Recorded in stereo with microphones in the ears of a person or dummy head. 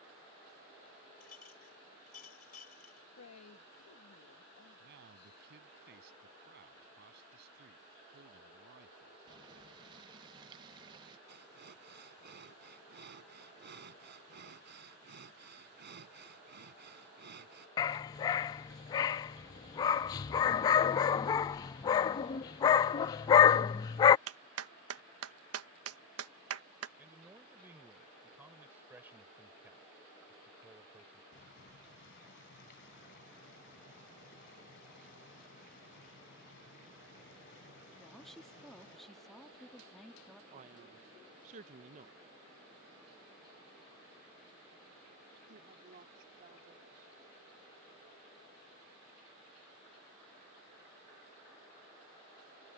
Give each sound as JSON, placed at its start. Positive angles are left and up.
{"t": 1.2, "sound": "a clink", "side_deg": 45}
{"t": 3.2, "sound": "a man speaking", "side_deg": 75}
{"t": 4.8, "sound": "a man speaking", "side_deg": -60}
{"t": 9.3, "sound": "boiling", "side_deg": -25}
{"t": 11.3, "sound": "breathing", "side_deg": -50}
{"t": 17.8, "sound": "a dog barking", "side_deg": 25}
{"t": 24.3, "sound": "a clap", "side_deg": -75}
{"t": 27.0, "sound": "a man speaking", "side_deg": -10}
{"t": 31.3, "sound": "boiling", "side_deg": 55}
{"t": 38.0, "sound": "a woman speaking", "side_deg": 0}
{"t": 40.5, "sound": "a man speaking", "side_deg": -40}
{"t": 45.5, "sound": "a woman speaking", "side_deg": -50}